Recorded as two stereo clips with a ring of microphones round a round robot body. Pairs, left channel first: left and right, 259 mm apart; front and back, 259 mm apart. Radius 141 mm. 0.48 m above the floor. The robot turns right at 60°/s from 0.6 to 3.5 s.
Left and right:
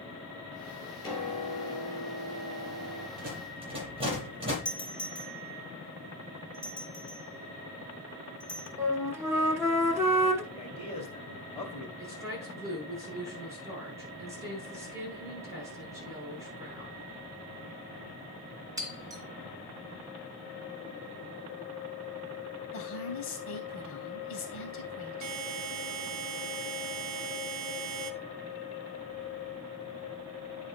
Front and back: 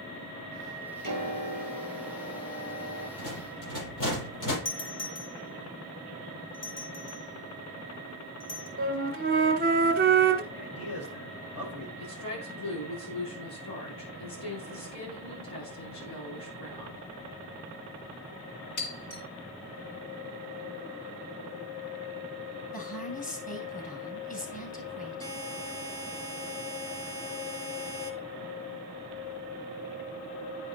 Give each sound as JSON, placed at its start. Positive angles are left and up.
{"t": 1.0, "sound": "a piano", "azimuth_deg": 180, "distance_m": 7.0}
{"t": 3.2, "sound": "a rattle", "azimuth_deg": -40, "distance_m": 7.5}
{"t": 4.7, "sound": "a doorbell", "azimuth_deg": 5, "distance_m": 2.0}
{"t": 8.8, "sound": "a flute", "azimuth_deg": -165, "distance_m": 1.4}
{"t": 10.5, "sound": "a man speaking", "azimuth_deg": 25, "distance_m": 3.5}
{"t": 12.0, "sound": "a woman speaking", "azimuth_deg": -10, "distance_m": 7.0}
{"t": 18.8, "sound": "breaking glass", "azimuth_deg": -15, "distance_m": 2.0}
{"t": 22.7, "sound": "a woman speaking", "azimuth_deg": 60, "distance_m": 3.0}
{"t": 25.2, "sound": "a buzzer", "azimuth_deg": -80, "distance_m": 0.8}